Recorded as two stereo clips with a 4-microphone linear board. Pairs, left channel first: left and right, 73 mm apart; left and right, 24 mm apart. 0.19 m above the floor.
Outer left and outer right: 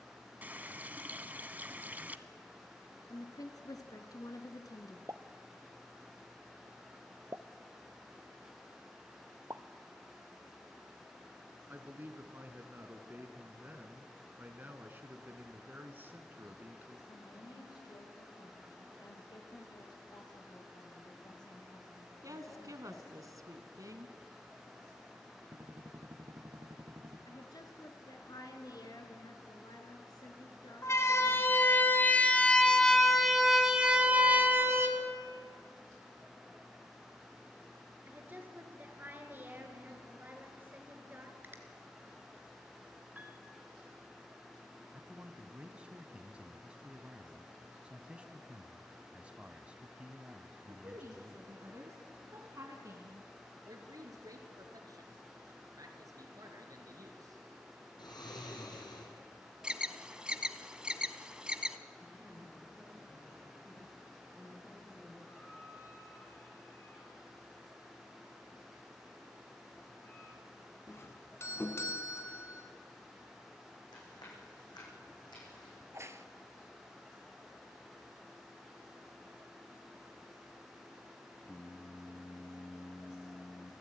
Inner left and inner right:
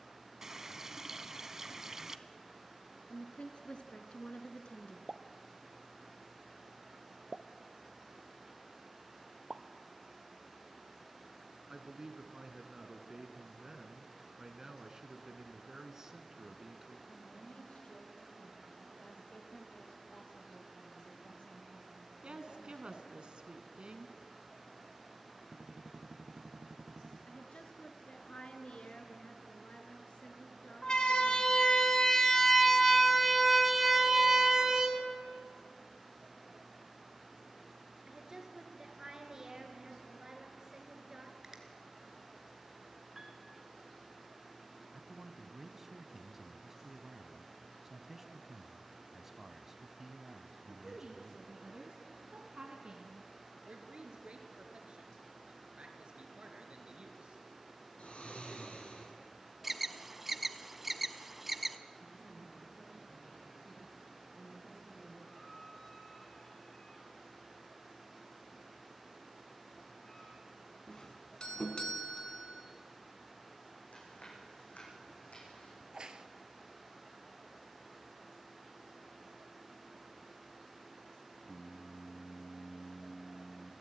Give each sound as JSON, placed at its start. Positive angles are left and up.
{"t": 0.4, "sound": "a running tap", "side_deg": -25, "distance_m": 0.9}
{"t": 3.1, "sound": "a woman speaking", "side_deg": 60, "distance_m": 1.7}
{"t": 5.1, "sound": "a pop", "side_deg": -45, "distance_m": 0.9}
{"t": 11.7, "sound": "a man speaking", "side_deg": -25, "distance_m": 1.7}
{"t": 17.1, "sound": "a woman speaking", "side_deg": 75, "distance_m": 6.0}
{"t": 22.2, "sound": "a woman speaking", "side_deg": -50, "distance_m": 1.8}
{"t": 25.5, "sound": "a gunshot", "side_deg": -50, "distance_m": 2.5}
{"t": 27.3, "sound": "a woman speaking", "side_deg": 60, "distance_m": 3.0}
{"t": 30.8, "sound": "a siren", "side_deg": 40, "distance_m": 2.5}
{"t": 38.1, "sound": "a woman speaking", "side_deg": -25, "distance_m": 3.5}
{"t": 41.4, "sound": "a finger snap", "side_deg": -25, "distance_m": 2.5}
{"t": 43.1, "sound": "a piano", "side_deg": -20, "distance_m": 2.5}
{"t": 44.9, "sound": "a man speaking", "side_deg": -15, "distance_m": 1.1}
{"t": 50.7, "sound": "a woman speaking", "side_deg": -45, "distance_m": 2.0}
{"t": 53.6, "sound": "a man speaking", "side_deg": -55, "distance_m": 3.0}
{"t": 58.0, "sound": "snoring", "side_deg": 75, "distance_m": 4.0}
{"t": 59.6, "sound": "an alarm", "side_deg": -10, "distance_m": 0.9}
{"t": 62.0, "sound": "a woman speaking", "side_deg": 0, "distance_m": 5.5}
{"t": 65.3, "sound": "a squeak", "side_deg": 50, "distance_m": 9.5}
{"t": 70.9, "sound": "a doorbell", "side_deg": 35, "distance_m": 1.9}
{"t": 73.9, "sound": "chewing", "side_deg": 80, "distance_m": 9.0}
{"t": 75.8, "sound": "a crack", "side_deg": -40, "distance_m": 1.2}
{"t": 81.5, "sound": "singing", "side_deg": 20, "distance_m": 1.5}